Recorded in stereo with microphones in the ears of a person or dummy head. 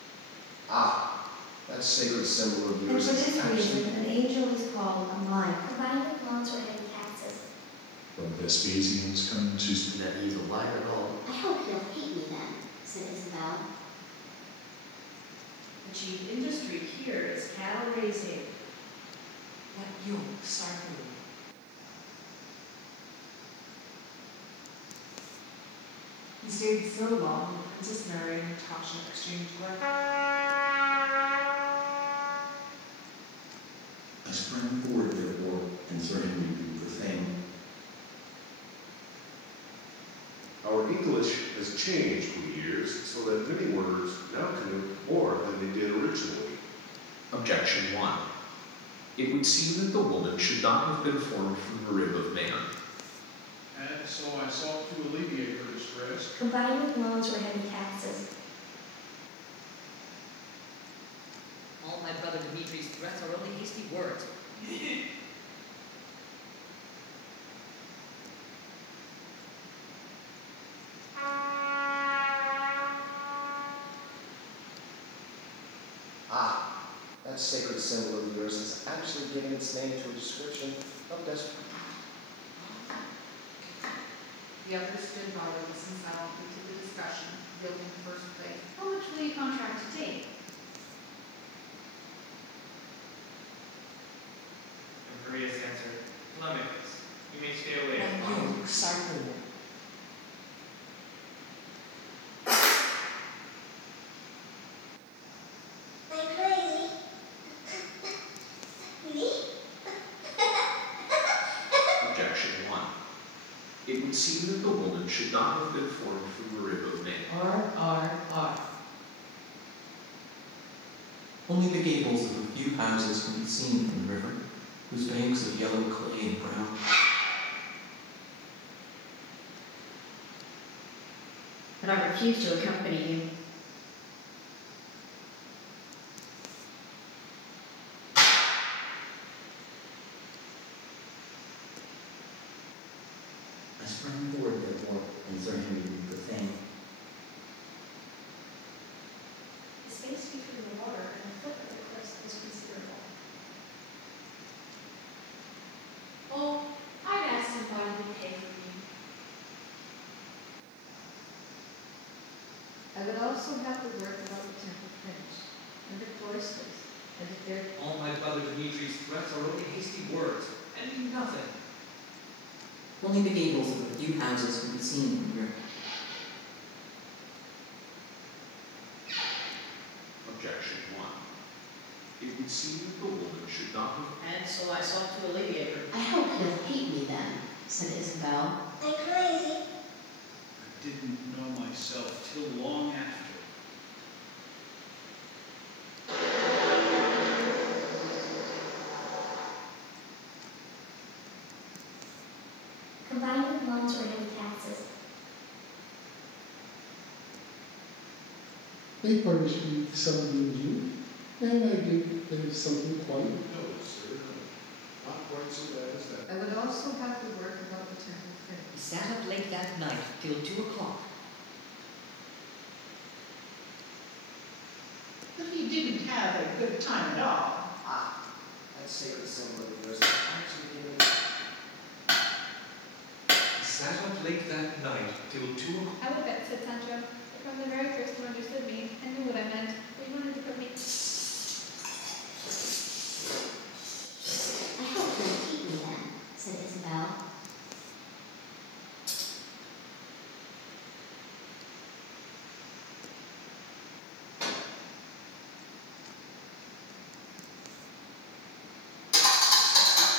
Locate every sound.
0.7 s a man speaking: 30° right (ahead or behind), 1.7 m
2.9 s a woman speaking: 65° right (ahead or behind), 1.5 m
5.6 s a woman speaking: 65° left (ahead or behind), 1.4 m
8.2 s a man speaking: 25° left (ahead or behind), 0.8 m
9.9 s a man speaking: 75° right (ahead or behind), 0.6 m
11.2 s a woman speaking: 70° right (ahead or behind), 1.3 m
15.8 s a woman speaking: 70° right (ahead or behind), 1.5 m
19.7 s a woman speaking: 65° left (ahead or behind), 1.0 m
26.4 s a woman speaking: 35° left (ahead or behind), 0.9 m
29.8 s a trumpet: 60° left (ahead or behind), 0.5 m
34.2 s a man speaking: 60° right (ahead or behind), 1.1 m
40.6 s a man speaking: 55° right (ahead or behind), 0.7 m
47.3 s a man speaking: 50° left (ahead or behind), 0.9 m
53.7 s a man speaking: 15° right (ahead or behind), 1.3 m
56.4 s a woman speaking: 5° left (ahead or behind), 1.1 m
61.8 s a man speaking: 50° left (ahead or behind), 0.7 m
64.5 s a giggle: 45° right (ahead or behind), 0.6 m
71.1 s a trumpet: 65° right (ahead or behind), 1.9 m
76.3 s a man speaking: 20° right (ahead or behind), 0.5 m
81.5 s chopping: 50° left (ahead or behind), 0.6 m
84.6 s a woman speaking: 60° right (ahead or behind), 0.8 m
88.8 s a woman speaking: 20° right (ahead or behind), 1.1 m
95.1 s a man speaking: 60° right (ahead or behind), 1.2 m
98.0 s a woman speaking: 15° left (ahead or behind), 0.6 m
102.5 s crushing: 10° left (ahead or behind), 0.5 m
106.1 s laughter: 30° right (ahead or behind), 1.5 m
112.0 s a man speaking: 70° right (ahead or behind), 1.4 m
117.3 s a woman speaking: 75° right (ahead or behind), 0.8 m
121.5 s a man speaking: 25° right (ahead or behind), 0.5 m
126.8 s a zipper: 70° right (ahead or behind), 1.2 m
131.8 s a woman speaking: 35° left (ahead or behind), 0.6 m
138.2 s a gunshot: 75° left (ahead or behind), 1.7 m
143.8 s a man speaking: 70° right (ahead or behind), 0.7 m
149.8 s a woman speaking: 40° right (ahead or behind), 1.8 m
156.3 s a woman speaking: 70° right (ahead or behind), 1.0 m
162.9 s a woman speaking: 5° left (ahead or behind), 1.2 m
167.8 s a man speaking: 60° right (ahead or behind), 0.9 m
173.0 s a man speaking: 65° left (ahead or behind), 1.1 m
175.6 s a squeak: 55° right (ahead or behind), 0.8 m
180.2 s a man speaking: 40° right (ahead or behind), 1.5 m
184.2 s a man speaking: 75° right (ahead or behind), 1.7 m
185.9 s a woman speaking: 80° right, 0.9 m
188.8 s laughter: 65° left (ahead or behind), 1.5 m
190.6 s a man speaking: 5° right (ahead or behind), 0.9 m
196.1 s a whoosh: 30° right (ahead or behind), 0.7 m
203.1 s a woman speaking: 25° right (ahead or behind), 1.6 m
209.0 s a man speaking: 25° left (ahead or behind), 0.7 m
213.5 s a man speaking: 75° left (ahead or behind), 1.0 m
216.3 s a woman speaking: 50° left (ahead or behind), 1.4 m
218.7 s a man speaking: 35° right (ahead or behind), 0.6 m
225.4 s a woman speaking: 60° right (ahead or behind), 1.2 m
227.8 s a man speaking: 20° left (ahead or behind), 0.7 m
230.0 s a clunk: 15° right (ahead or behind), 0.9 m
233.6 s a man speaking: 70° left (ahead or behind), 1.3 m
236.0 s a woman speaking: 50° left (ahead or behind), 0.6 m
240.8 s chewing: 35° left (ahead or behind), 0.6 m
244.8 s a woman speaking: 40° left (ahead or behind), 0.5 m
249.1 s scissors: 55° left (ahead or behind), 1.4 m
254.4 s a microwave: 15° right (ahead or behind), 1.1 m
259.1 s a thud: 55° left (ahead or behind), 1.6 m